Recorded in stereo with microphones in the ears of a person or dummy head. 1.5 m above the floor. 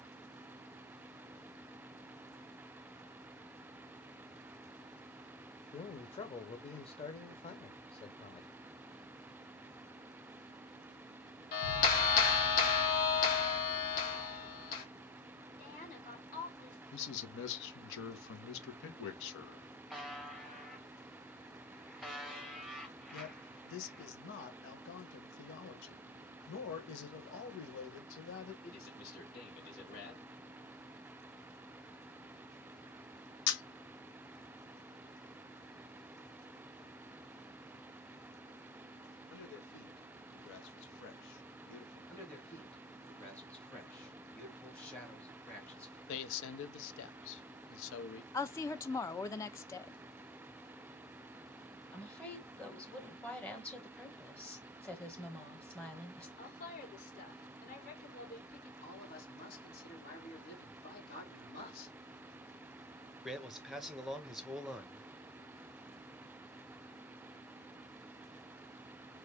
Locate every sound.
5.7 s a man speaking: 30° left (ahead or behind), 0.7 m
11.5 s a clap: 50° left (ahead or behind), 2 m
15.6 s a woman speaking: 50° left (ahead or behind), 3.5 m
16.9 s a man speaking: 65° left (ahead or behind), 1.4 m
19.9 s a buzzer: centre (ahead or behind), 1.1 m
23.1 s a man speaking: 70° left (ahead or behind), 1.6 m
28.6 s a man speaking: 55° left (ahead or behind), 2.5 m
33.5 s a camera shutter: 65° left (ahead or behind), 1.4 m
39.3 s a man speaking: 65° left (ahead or behind), 1.2 m
42.1 s a man speaking: 5° left (ahead or behind), 2.5 m
46.1 s a man speaking: 70° left (ahead or behind), 0.9 m
48.3 s a woman speaking: 15° left (ahead or behind), 0.5 m
51.9 s a woman speaking: 10° left (ahead or behind), 1.7 m
56.4 s a woman speaking: 50° left (ahead or behind), 3 m
58.8 s a man speaking: 50° left (ahead or behind), 3 m
63.2 s a man speaking: centre (ahead or behind), 1.0 m